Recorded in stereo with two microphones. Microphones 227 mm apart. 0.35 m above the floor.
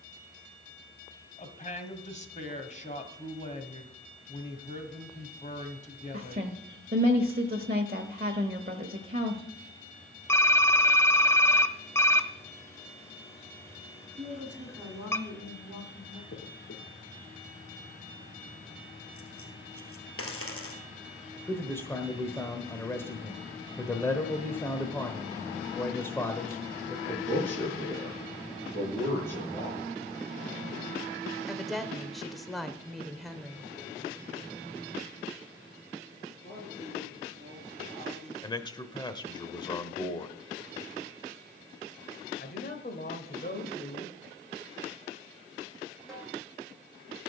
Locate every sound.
1.4 s a woman speaking: 35° left (ahead or behind), 1.7 m
6.1 s a woman speaking: 40° right (ahead or behind), 1.1 m
10.3 s typing on a keyboard: 10° left (ahead or behind), 0.8 m
14.2 s a woman speaking: 25° right (ahead or behind), 2.5 m
16.3 s a dropped coin: 75° left (ahead or behind), 2.0 m
21.5 s a man speaking: 10° left (ahead or behind), 1.1 m
27.1 s a man speaking: 10° left (ahead or behind), 7 m
31.4 s a woman speaking: centre (ahead or behind), 0.9 m
36.4 s a man speaking: 20° left (ahead or behind), 5.5 m
38.4 s a man speaking: 20° left (ahead or behind), 0.9 m
42.4 s a man speaking: 45° left (ahead or behind), 1.3 m
46.1 s a snare drum: centre (ahead or behind), 5.5 m